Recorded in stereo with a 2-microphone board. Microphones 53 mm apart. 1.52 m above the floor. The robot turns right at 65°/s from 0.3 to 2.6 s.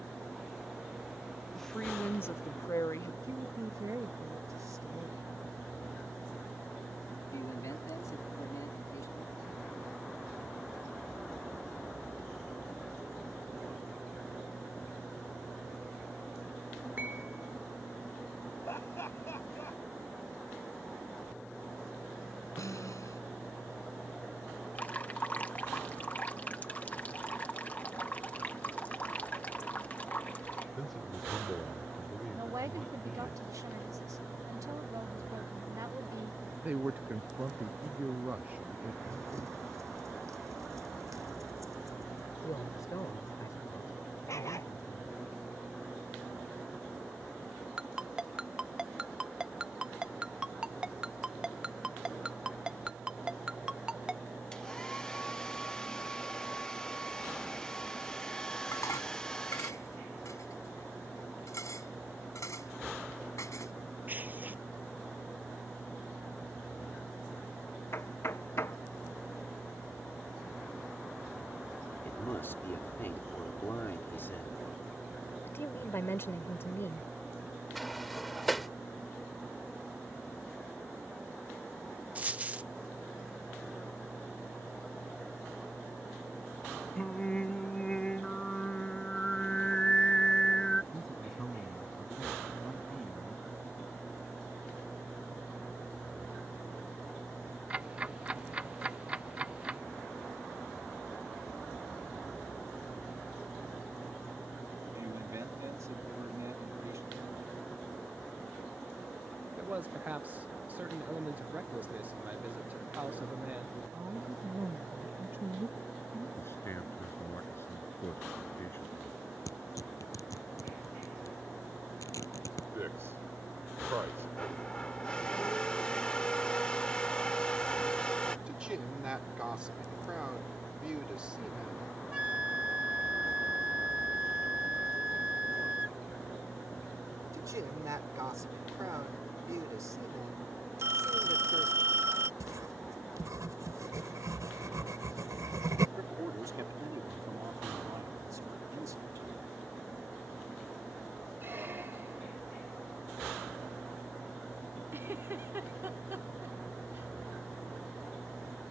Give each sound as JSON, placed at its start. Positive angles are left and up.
{"t": 1.5, "sound": "a woman speaking", "azimuth_deg": 5}
{"t": 3.2, "sound": "a woman speaking", "side_deg": -80}
{"t": 7.3, "sound": "a man speaking", "side_deg": 85}
{"t": 17.0, "sound": "dishes clattering", "side_deg": -35}
{"t": 18.6, "sound": "laughter", "side_deg": 50}
{"t": 22.6, "sound": "a snare drum", "side_deg": 75}
{"t": 24.8, "sound": "dripping", "side_deg": 30}
{"t": 30.8, "sound": "a man speaking", "side_deg": 5}
{"t": 32.4, "sound": "a woman speaking", "side_deg": -80}
{"t": 36.6, "sound": "a man speaking", "side_deg": -35}
{"t": 39.0, "sound": "running footsteps", "side_deg": -65}
{"t": 42.4, "sound": "a man speaking", "side_deg": 90}
{"t": 44.3, "sound": "a dog barking", "side_deg": 65}
{"t": 47.8, "sound": "a ringtone", "side_deg": -15}
{"t": 54.5, "sound": "a hair dryer", "side_deg": 15}
{"t": 58.7, "sound": "dishes clattering", "side_deg": 70}
{"t": 64.1, "sound": "tearing paper", "side_deg": -35}
{"t": 67.9, "sound": "knocking", "side_deg": 50}
{"t": 72.0, "sound": "a man speaking", "side_deg": 40}
{"t": 75.4, "sound": "a woman speaking", "side_deg": 50}
{"t": 77.8, "sound": "a sliding door", "side_deg": 0}
{"t": 82.2, "sound": "a dropped coin", "side_deg": -25}
{"t": 87.0, "sound": "singing", "side_deg": 20}
{"t": 90.9, "sound": "a man speaking", "side_deg": 0}
{"t": 97.7, "sound": "ticking", "side_deg": -25}
{"t": 105.0, "sound": "a man speaking", "side_deg": -70}
{"t": 109.6, "sound": "a man speaking", "side_deg": -35}
{"t": 113.9, "sound": "a woman speaking", "side_deg": -45}
{"t": 116.4, "sound": "a man speaking", "side_deg": 50}
{"t": 119.5, "sound": "tearing paper", "side_deg": 80}
{"t": 122.7, "sound": "a man speaking", "side_deg": -50}
{"t": 124.4, "sound": "a blender", "side_deg": 20}
{"t": 128.5, "sound": "a man speaking", "side_deg": -20}
{"t": 132.1, "sound": "a flute", "side_deg": -20}
{"t": 137.3, "sound": "a man speaking", "side_deg": -75}
{"t": 140.8, "sound": "a phone ringing", "side_deg": -55}
{"t": 142.4, "sound": "writing", "side_deg": -80}
{"t": 146.0, "sound": "a man speaking", "side_deg": -85}
{"t": 151.4, "sound": "a squeak", "side_deg": -45}
{"t": 154.9, "sound": "a giggle", "side_deg": -50}